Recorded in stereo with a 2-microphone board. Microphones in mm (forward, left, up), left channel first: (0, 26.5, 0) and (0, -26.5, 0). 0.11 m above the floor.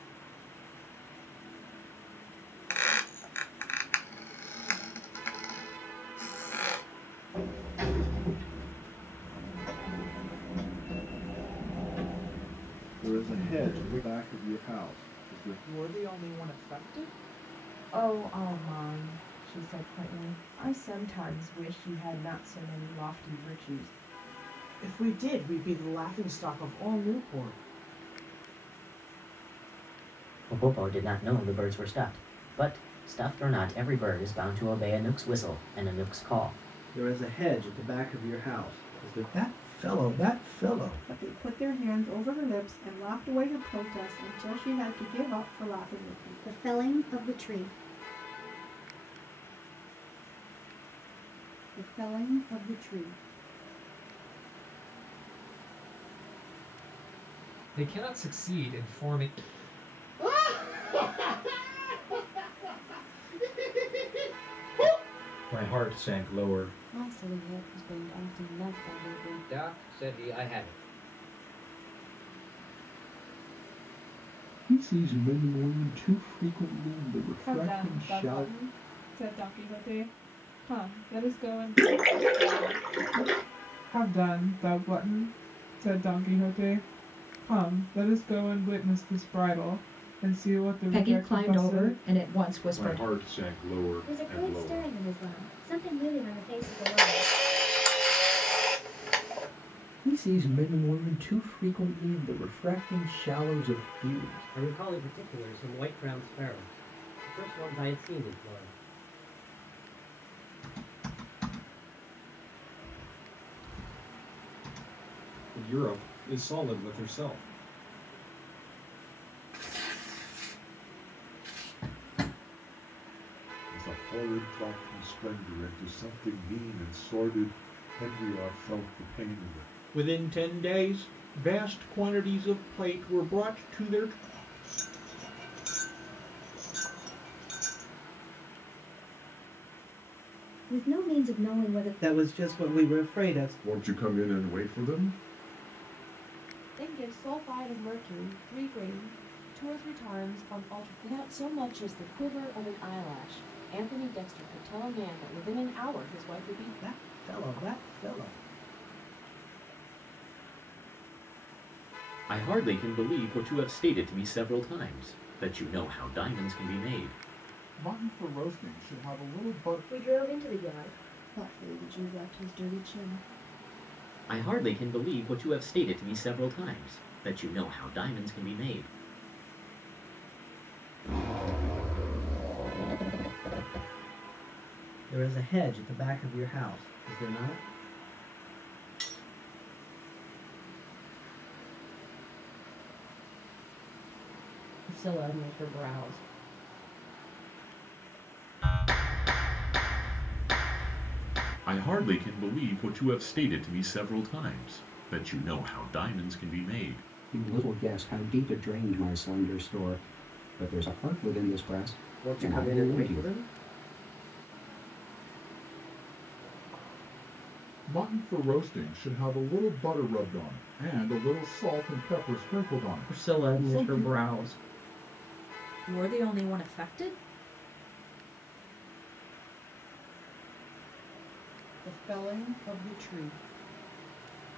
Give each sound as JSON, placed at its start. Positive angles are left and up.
{"t": 2.7, "sound": "a squeak", "side_deg": 45, "distance_m": 0.5}
{"t": 7.3, "sound": "a sliding door", "side_deg": -60, "distance_m": 2.0}
{"t": 13.0, "sound": "a man speaking", "side_deg": -5, "distance_m": 2.5}
{"t": 15.7, "sound": "a woman speaking", "side_deg": -15, "distance_m": 2.5}
{"t": 17.9, "sound": "a woman speaking", "side_deg": -10, "distance_m": 3.0}
{"t": 24.8, "sound": "a woman speaking", "side_deg": -35, "distance_m": 2.5}
{"t": 30.5, "sound": "a man speaking", "side_deg": -30, "distance_m": 2.5}
{"t": 36.9, "sound": "a man speaking", "side_deg": -25, "distance_m": 1.5}
{"t": 39.3, "sound": "a man speaking", "side_deg": -25, "distance_m": 1.9}
{"t": 41.1, "sound": "a woman speaking", "side_deg": -20, "distance_m": 2.5}
{"t": 46.5, "sound": "a woman speaking", "side_deg": 5, "distance_m": 1.4}
{"t": 51.8, "sound": "a woman speaking", "side_deg": -15, "distance_m": 1.9}
{"t": 57.8, "sound": "a man speaking", "side_deg": -20, "distance_m": 1.7}
{"t": 59.4, "sound": "laughter", "side_deg": -30, "distance_m": 1.9}
{"t": 65.5, "sound": "a man speaking", "side_deg": 25, "distance_m": 1.5}
{"t": 66.9, "sound": "a woman speaking", "side_deg": -10, "distance_m": 2.5}
{"t": 69.5, "sound": "a man speaking", "side_deg": -25, "distance_m": 3.0}
{"t": 74.7, "sound": "a man speaking", "side_deg": -50, "distance_m": 2.5}
{"t": 77.5, "sound": "a woman speaking", "side_deg": -25, "distance_m": 2.5}
{"t": 81.8, "sound": "a splash", "side_deg": -5, "distance_m": 1.2}
{"t": 83.9, "sound": "a woman speaking", "side_deg": -55, "distance_m": 2.0}
{"t": 90.9, "sound": "a woman speaking", "side_deg": -10, "distance_m": 1.3}
{"t": 92.8, "sound": "a man speaking", "side_deg": 20, "distance_m": 1.6}
{"t": 94.1, "sound": "a woman speaking", "side_deg": 15, "distance_m": 1.2}
{"t": 96.6, "sound": "a camera shutter", "side_deg": 10, "distance_m": 1.1}
{"t": 100.0, "sound": "a man speaking", "side_deg": -45, "distance_m": 2.5}
{"t": 104.5, "sound": "a man speaking", "side_deg": 40, "distance_m": 1.4}
{"t": 110.6, "sound": "typing on a keyboard", "side_deg": 10, "distance_m": 1.5}
{"t": 115.5, "sound": "a man speaking", "side_deg": -30, "distance_m": 2.5}
{"t": 119.5, "sound": "tearing paper", "side_deg": -45, "distance_m": 2.5}
{"t": 121.8, "sound": "a drawer", "side_deg": 5, "distance_m": 1.9}
{"t": 123.7, "sound": "a man speaking", "side_deg": -45, "distance_m": 3.0}
{"t": 129.9, "sound": "a man speaking", "side_deg": -20, "distance_m": 1.8}
{"t": 134.2, "sound": "cutlery clinking", "side_deg": -10, "distance_m": 1.4}
{"t": 140.7, "sound": "a woman speaking", "side_deg": -15, "distance_m": 1.7}
{"t": 142.0, "sound": "a man speaking", "side_deg": -45, "distance_m": 2.0}
{"t": 143.6, "sound": "a man speaking", "side_deg": -15, "distance_m": 1.3}
{"t": 146.8, "sound": "a woman speaking", "side_deg": 0, "distance_m": 2.0}
{"t": 151.0, "sound": "a woman speaking", "side_deg": -20, "distance_m": 3.0}
{"t": 156.8, "sound": "a man speaking", "side_deg": -15, "distance_m": 2.0}
{"t": 162.3, "sound": "a man speaking", "side_deg": 15, "distance_m": 1.4}
{"t": 167.8, "sound": "a man speaking", "side_deg": -50, "distance_m": 2.5}
{"t": 169.9, "sound": "a woman speaking", "side_deg": 15, "distance_m": 1.7}
{"t": 171.3, "sound": "a woman speaking", "side_deg": -20, "distance_m": 2.0}
{"t": 174.3, "sound": "a man speaking", "side_deg": 15, "distance_m": 1.3}
{"t": 181.0, "sound": "a zipper", "side_deg": 5, "distance_m": 2.0}
{"t": 185.1, "sound": "a man speaking", "side_deg": 15, "distance_m": 1.2}
{"t": 189.0, "sound": "cutlery clinking", "side_deg": 10, "distance_m": 1.0}
{"t": 194.9, "sound": "a woman speaking", "side_deg": -55, "distance_m": 2.0}
{"t": 198.6, "sound": "a clap", "side_deg": -10, "distance_m": 1.4}
{"t": 201.7, "sound": "a man speaking", "side_deg": 10, "distance_m": 1.1}
{"t": 207.3, "sound": "a man speaking", "side_deg": -10, "distance_m": 3.0}
{"t": 212.2, "sound": "a man speaking", "side_deg": 10, "distance_m": 1.5}
{"t": 217.9, "sound": "a man speaking", "side_deg": -10, "distance_m": 1.2}
{"t": 223.1, "sound": "a woman speaking", "side_deg": -15, "distance_m": 1.1}
{"t": 225.9, "sound": "a woman speaking", "side_deg": 0, "distance_m": 1.6}
{"t": 231.8, "sound": "a woman speaking", "side_deg": -15, "distance_m": 3.0}